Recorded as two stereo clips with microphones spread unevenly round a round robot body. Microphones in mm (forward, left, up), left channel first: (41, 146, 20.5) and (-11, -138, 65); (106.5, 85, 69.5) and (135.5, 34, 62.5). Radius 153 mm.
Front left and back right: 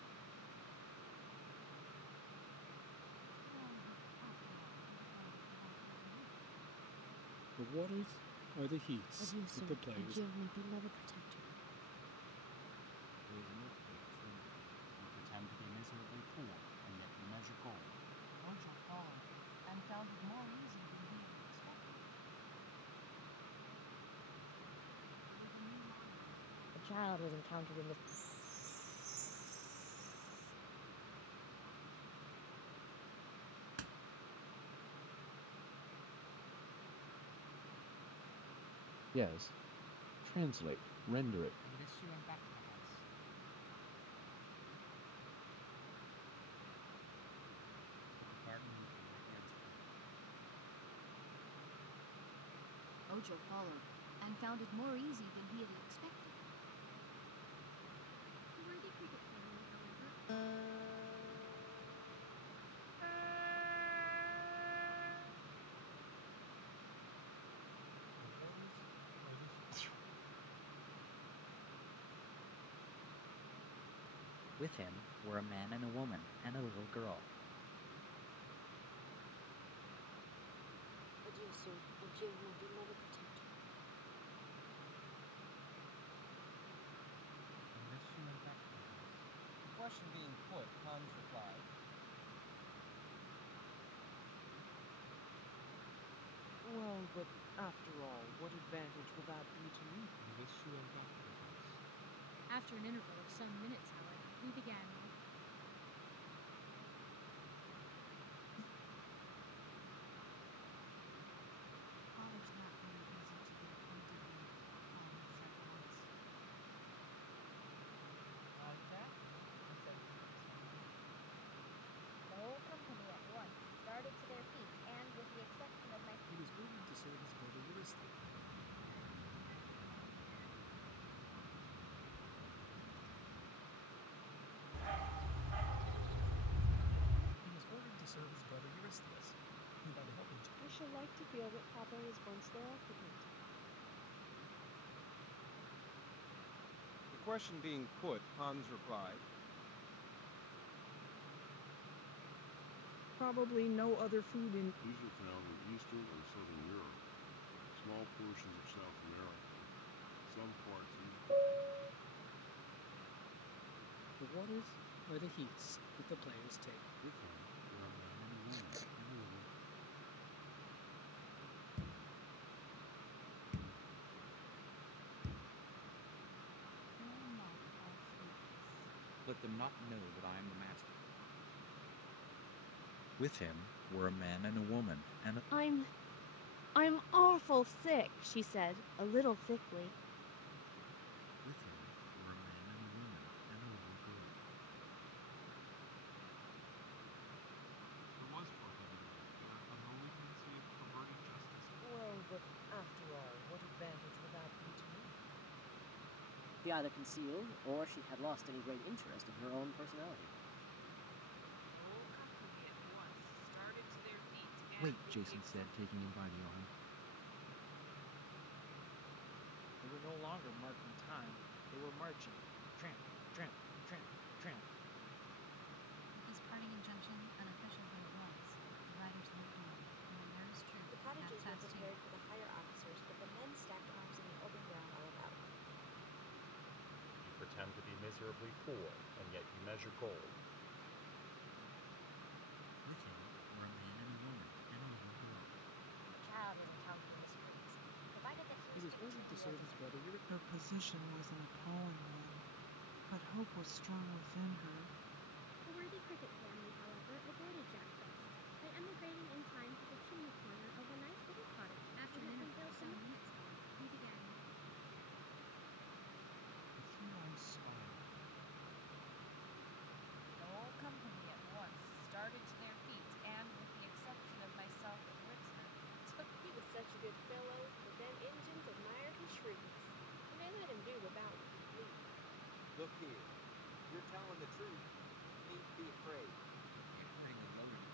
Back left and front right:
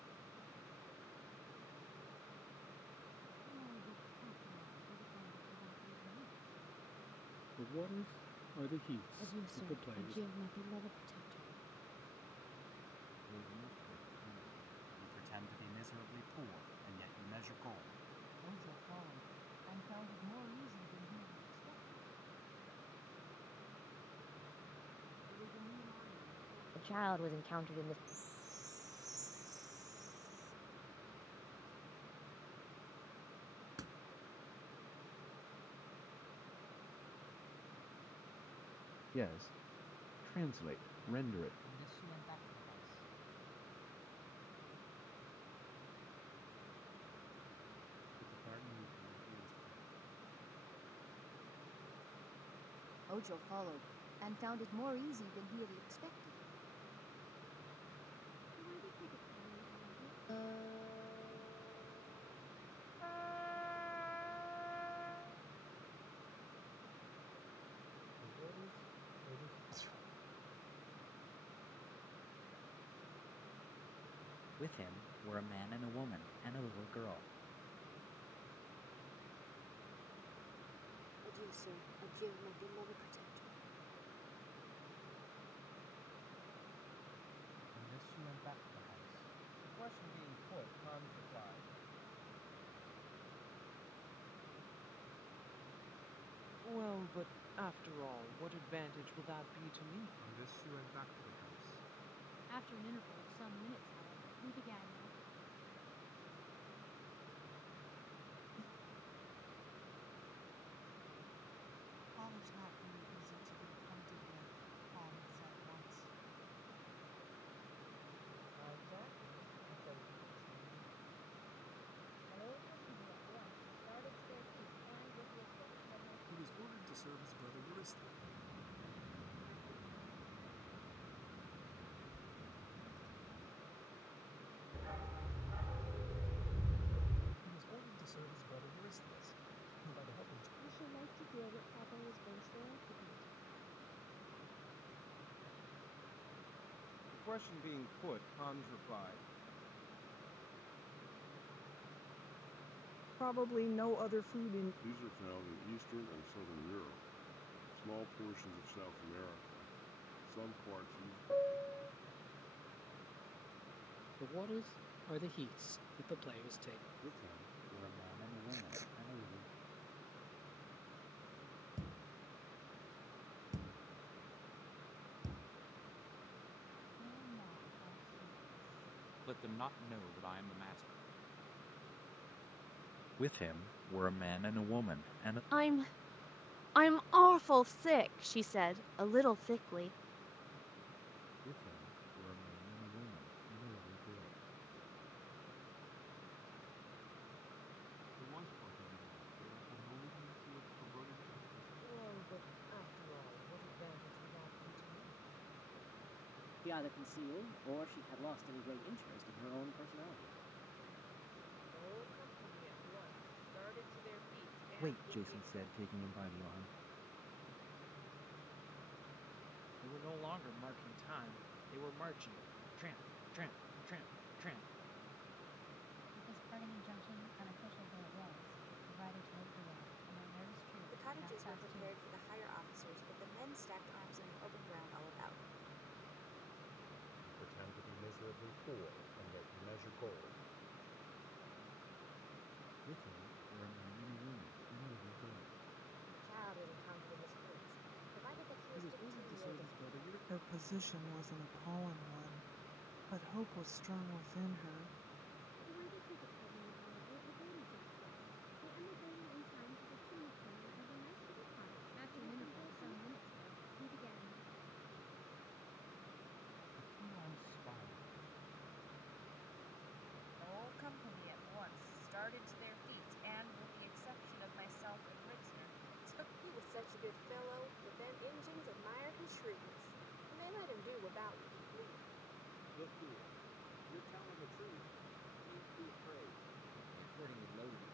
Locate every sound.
3.4 s a woman speaking: 100° right
7.6 s a man speaking: 170° right
9.2 s a woman speaking: 140° right
13.3 s a man speaking: 165° right
15.0 s a man speaking: 25° right
18.4 s a woman speaking: 100° right
25.3 s a woman speaking: 70° right
26.8 s a woman speaking: 45° left
28.1 s a chime: 70° right
33.8 s a door slam: 100° right
39.1 s a man speaking: 175° right
41.6 s a man speaking: 150° left
48.2 s a man speaking: 95° right
53.1 s a woman speaking: 60° right
58.6 s a woman speaking: 160° right
60.3 s a guitar: 130° left
63.0 s a trumpet: 160° right
68.2 s a man speaking: 105° right
69.7 s a gunshot: 85° right
74.6 s a man speaking: 165° left
81.2 s a woman speaking: 25° right
87.7 s a man speaking: 50° right
89.6 s a man speaking: 175° right
96.6 s a woman speaking: straight ahead
100.2 s a man speaking: 35° right
102.5 s a woman speaking: 160° right
108.6 s a snare drum: 140° left
112.2 s a woman speaking: 55° right
118.5 s a woman speaking: 90° right
122.3 s a woman speaking: 165° left
126.3 s a man speaking: 40° right
128.2 s a child speaking: 85° right
134.7 s a dog barking: 120° right
137.4 s a man speaking: 135° left
140.6 s a woman speaking: 170° left
147.1 s a man speaking: 165° left
153.2 s a woman speaking: 100° left
154.8 s a man speaking: 80° left
161.3 s a piano: 165° right
164.2 s a man speaking: 45° left
167.0 s a man speaking: 65° right
168.5 s tape being pulled: 25° right
171.8 s a thud: 45° right
177.0 s a woman speaking: 150° left
179.3 s a man speaking: 130° right
183.2 s a man speaking: 55° left
185.5 s a woman speaking: 25° left
191.4 s a man speaking: 140° right
198.2 s a man speaking: 135° right
201.8 s a woman speaking: 160° left
206.6 s a man speaking: 175° left
211.7 s a woman speaking: 140° right
214.8 s a man speaking: 75° right
219.8 s a man speaking: straight ahead
226.2 s a woman speaking: 145° right
230.9 s a woman speaking: 25° right
237.2 s a man speaking: 175° left
242.9 s a man speaking: 125° right
246.1 s a woman speaking: 100° right
248.8 s a man speaking: 155° left
250.3 s a woman speaking: 65° right
255.7 s a woman speaking: 175° left
262.0 s a woman speaking: 155° right
266.8 s a man speaking: 160° right
270.4 s a woman speaking: 20° right
276.4 s a woman speaking: 35° right
282.7 s a man speaking: 175° left
286.9 s a man speaking: 80° right